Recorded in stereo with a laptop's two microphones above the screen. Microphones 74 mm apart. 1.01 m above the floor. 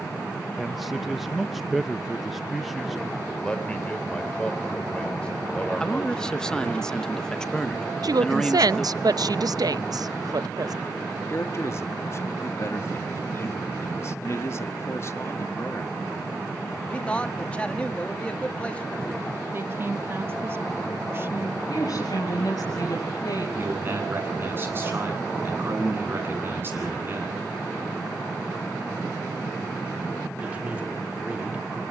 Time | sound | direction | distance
0.6 | a man speaking | centre (ahead or behind) | 0.5 m
3.3 | a man speaking | 15° left (ahead or behind) | 5 m
5.8 | a man speaking | 10° left (ahead or behind) | 1.0 m
8.0 | a woman speaking | 60° right (ahead or behind) | 0.6 m
11.3 | a man speaking | 40° left (ahead or behind) | 1.7 m
16.9 | a man speaking | 15° left (ahead or behind) | 1.8 m
19.5 | a woman speaking | 30° right (ahead or behind) | 1.2 m
21.7 | a woman speaking | 60° left (ahead or behind) | 6.5 m
23.6 | a man speaking | 30° right (ahead or behind) | 9 m
30.4 | a man speaking | 20° right (ahead or behind) | 2.5 m